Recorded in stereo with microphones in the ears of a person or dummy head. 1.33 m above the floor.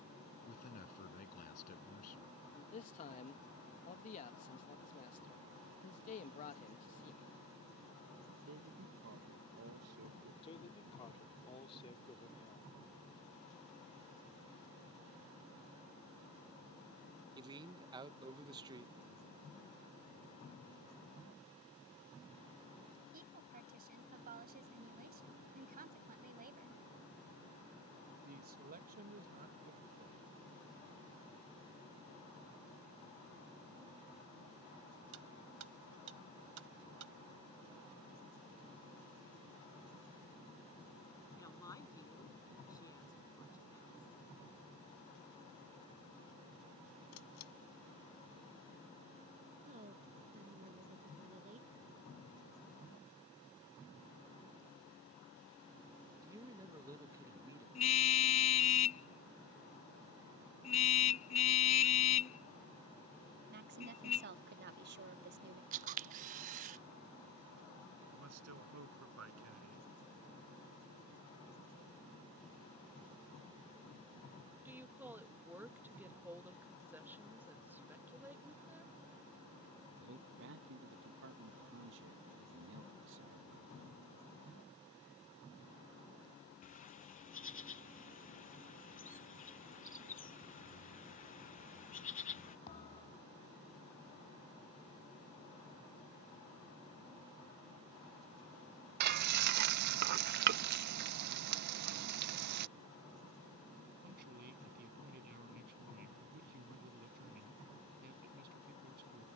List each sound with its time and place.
0.5 s a man speaking: 45° left (ahead or behind)
2.5 s a man speaking: 40° left (ahead or behind)
8.5 s a man speaking: 75° right (ahead or behind)
10.4 s a man speaking: 30° left (ahead or behind)
17.4 s a man speaking: 25° right (ahead or behind)
23.1 s a woman speaking: 45° right (ahead or behind)
28.2 s a man speaking: 45° right (ahead or behind)
35.1 s cutlery clinking: 70° right (ahead or behind)
41.4 s a woman speaking: 20° left (ahead or behind)
47.1 s a camera shutter: 85° left
49.6 s a woman speaking: 40° right (ahead or behind)
56.2 s a man speaking: 20° right (ahead or behind)
57.8 s a car horn: 35° left (ahead or behind)
63.5 s a woman speaking: 55° right (ahead or behind)
65.7 s a camera shutter: 40° right (ahead or behind)
68.1 s a man speaking: 75° right (ahead or behind)
74.7 s a woman speaking: 10° right (ahead or behind)
80.0 s a man speaking: 65° right (ahead or behind)
86.6 s a bird: 40° left (ahead or behind)
92.7 s a thud: 40° left (ahead or behind)
99.0 s frying: 55° right (ahead or behind)
104.0 s a man speaking: 55° right (ahead or behind)